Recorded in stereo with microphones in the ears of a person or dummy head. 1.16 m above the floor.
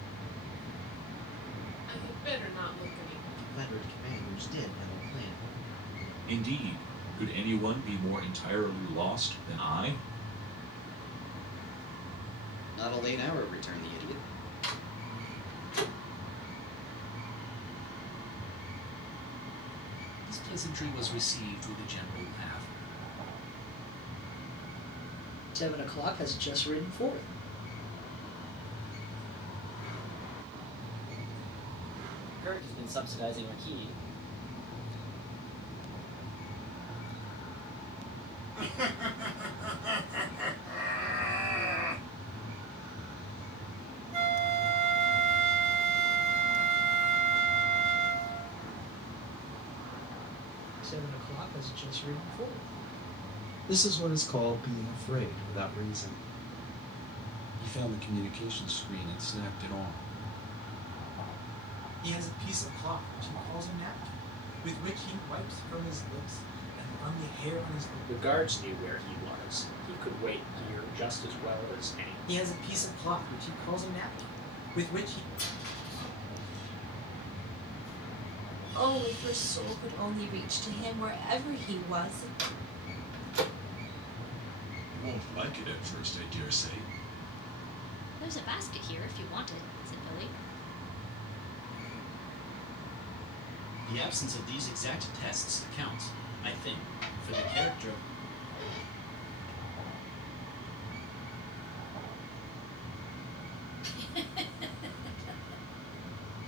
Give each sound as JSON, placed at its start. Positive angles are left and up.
{"t": 1.9, "sound": "a woman speaking", "side_deg": 55, "distance_m": 1.5}
{"t": 3.3, "sound": "a man speaking", "side_deg": 35, "distance_m": 0.8}
{"t": 6.3, "sound": "a man speaking", "side_deg": -65, "distance_m": 0.9}
{"t": 12.8, "sound": "a man speaking", "side_deg": 60, "distance_m": 0.7}
{"t": 14.6, "sound": "a microwave", "side_deg": 50, "distance_m": 1.4}
{"t": 20.3, "sound": "a man speaking", "side_deg": 40, "distance_m": 1.2}
{"t": 25.6, "sound": "a man speaking", "side_deg": 50, "distance_m": 0.9}
{"t": 32.3, "sound": "a man speaking", "side_deg": -20, "distance_m": 0.6}
{"t": 38.6, "sound": "laughter", "side_deg": -5, "distance_m": 1.0}
{"t": 44.1, "sound": "a flute", "side_deg": -40, "distance_m": 1.1}
{"t": 50.8, "sound": "a man speaking", "side_deg": -5, "distance_m": 1.0}
{"t": 53.7, "sound": "a man speaking", "side_deg": 25, "distance_m": 0.8}
{"t": 57.6, "sound": "a man speaking", "side_deg": 10, "distance_m": 0.7}
{"t": 62.0, "sound": "a man speaking", "side_deg": -35, "distance_m": 1.3}
{"t": 68.1, "sound": "a man speaking", "side_deg": -25, "distance_m": 1.1}
{"t": 72.3, "sound": "a man speaking", "side_deg": 60, "distance_m": 0.8}
{"t": 75.3, "sound": "a squeak", "side_deg": 50, "distance_m": 1.6}
{"t": 78.8, "sound": "a woman speaking", "side_deg": -70, "distance_m": 0.9}
{"t": 82.4, "sound": "a microwave", "side_deg": -75, "distance_m": 0.9}
{"t": 84.9, "sound": "a man speaking", "side_deg": -35, "distance_m": 1.3}
{"t": 88.2, "sound": "a woman speaking", "side_deg": 45, "distance_m": 0.6}
{"t": 93.9, "sound": "a man speaking", "side_deg": 60, "distance_m": 1.2}
{"t": 97.0, "sound": "a squeak", "side_deg": 50, "distance_m": 1.2}
{"t": 103.8, "sound": "a giggle", "side_deg": 30, "distance_m": 1.0}